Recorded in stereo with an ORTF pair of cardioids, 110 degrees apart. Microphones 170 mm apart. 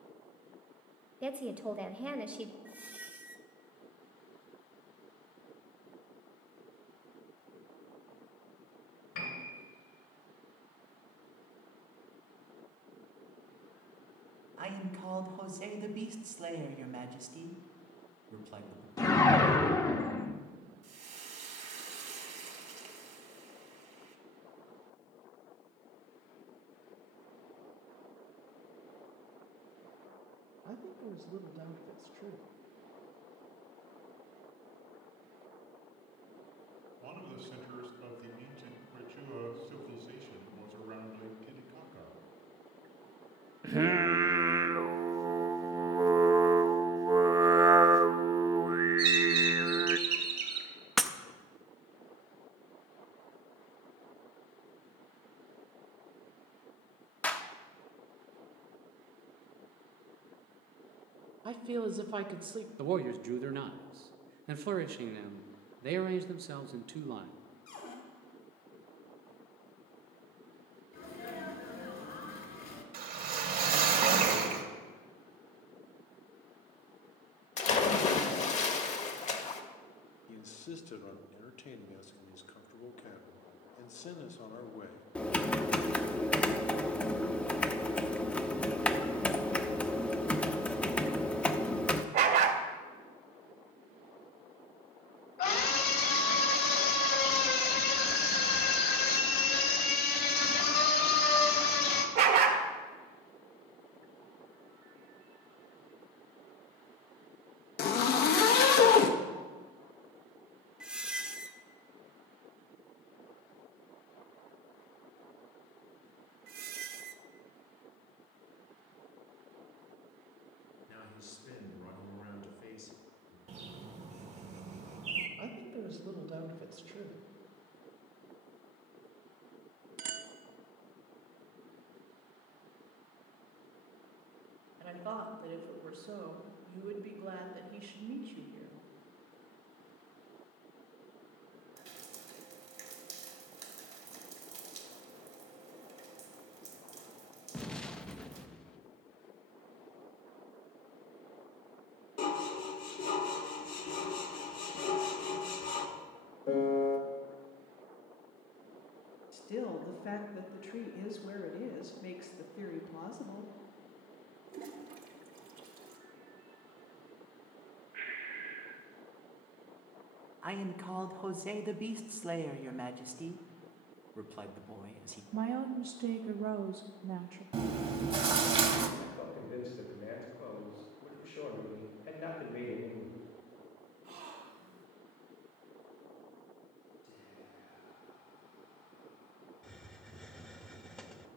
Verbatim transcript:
Betsy had told Aunt Hannah she'd... I am called Jose the Beast Slayer, Your Majesty, replied the boy. I think there's little doubt that's true. One of the centers of the ancient Quechua civilization was around Lake Titicaca. I feel as if I could sleep. The warriors drew their knives, and flourishing them, they arranged themselves in two lines. He insisted on entertaining us in his comfortable cabin and sent us on our way. Spin running around to face it. I think there is little doubt if it's true. And I thought that if it were so, you would be glad that he should meet you here. Still, the fact that the tree is where it is makes the theory plausible. I am called Jose the Beast Slayer, Your Majesty, replied the boy as he... My own mistake arose naturally. I felt convinced that the man's clothes, which were shown to me, had not been made in England.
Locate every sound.
1.2 s a woman speaking: 5° right, 1.0 m
2.6 s a squeak: 10° right, 0.7 m
9.2 s a piano: 65° left, 2.5 m
14.6 s a man speaking: 50° right, 1.5 m
19.0 s a whoosh: 20° left, 0.8 m
20.8 s frying: 45° right, 1.5 m
30.6 s a woman speaking: 65° right, 0.7 m
37.0 s a man speaking: 70° right, 2.5 m
43.6 s singing: 20° right, 0.6 m
49.0 s a bird: 65° right, 1.8 m
51.0 s breaking glass: straight ahead, 0.6 m
57.2 s a clap: 10° left, 0.8 m
61.5 s a woman speaking: 30° right, 0.9 m
62.8 s a man speaking: 70° right, 0.6 m
67.7 s a cupboard door: 70° left, 2.5 m
70.9 s a sneeze: 65° left, 2.5 m
72.9 s a whoosh: 55° right, 1.6 m
77.6 s a splash: 45° left, 1.3 m
80.3 s a man speaking: 45° left, 1.0 m
85.2 s typing on a keyboard: 10° left, 0.7 m
92.1 s a dog barking: 70° right, 1.9 m
95.4 s a scream: 65° left, 2 m
102.2 s a dog barking: 70° right, 1.6 m
107.8 s a zipper: 70° left, 0.9 m
110.8 s a squeak: 5° right, 0.7 m
116.5 s a squeak: 70° right, 0.7 m
120.9 s a man speaking: 70° left, 3 m
123.5 s a bird: 45° right, 1.2 m
125.4 s a woman speaking: 55° right, 1.5 m
130.0 s a clink: 60° right, 0.9 m
134.8 s a woman speaking: 65° right, 1.8 m
141.8 s dripping: 40° right, 1.3 m
147.5 s an explosion: 5° left, 0.5 m
152.2 s dishes clattering: 55° left, 1.3 m
156.5 s a piano: 55° left, 1.6 m
159.3 s a woman speaking: 65° left, 1.1 m
164.5 s a toilet flushing: 60° right, 1.4 m
167.9 s breathing: 65° right, 1.4 m
170.4 s a man speaking: 10° right, 0.8 m
175.3 s a woman speaking: 70° right, 0.6 m
177.5 s chewing: 35° right, 1.3 m
179.0 s a man speaking: 70° left, 2 m
184.0 s a gasp: 70° right, 2.5 m
187.0 s whispering: 65° left, 2.5 m
189.6 s a hiss: 5° left, 0.9 m